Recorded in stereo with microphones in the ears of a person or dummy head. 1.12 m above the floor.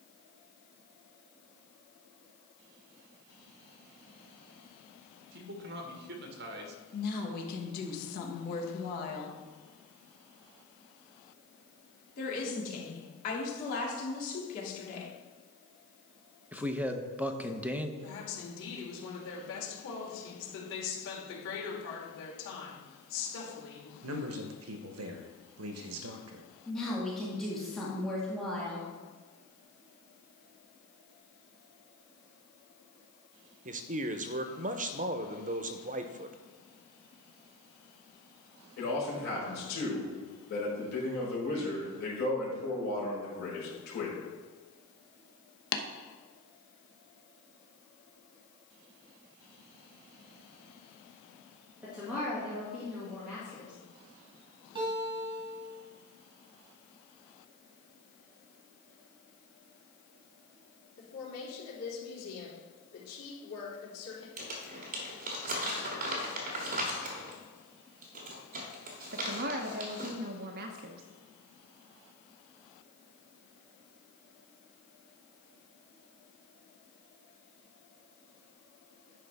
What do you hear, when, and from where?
5.3 s a man speaking: 60° right (ahead or behind), 1.4 m
6.9 s a woman speaking: 50° left (ahead or behind), 1.6 m
12.2 s a woman speaking: 50° left (ahead or behind), 2.5 m
16.5 s a man speaking: 5° right (ahead or behind), 0.6 m
18.0 s a woman speaking: 70° left (ahead or behind), 2.5 m
24.0 s a man speaking: 80° right, 0.8 m
26.6 s a woman speaking: 5° left (ahead or behind), 1.7 m
33.6 s a man speaking: 40° right (ahead or behind), 0.6 m
38.8 s a man speaking: 65° left (ahead or behind), 3.5 m
45.7 s tapping: 60° left (ahead or behind), 0.9 m
51.8 s a woman speaking: 10° right (ahead or behind), 2 m
54.8 s a guitar: 25° right (ahead or behind), 2 m
61.0 s a woman speaking: 80° left, 3.5 m
64.4 s crumpling: 50° right (ahead or behind), 1.5 m
69.1 s a woman speaking: 60° right (ahead or behind), 0.7 m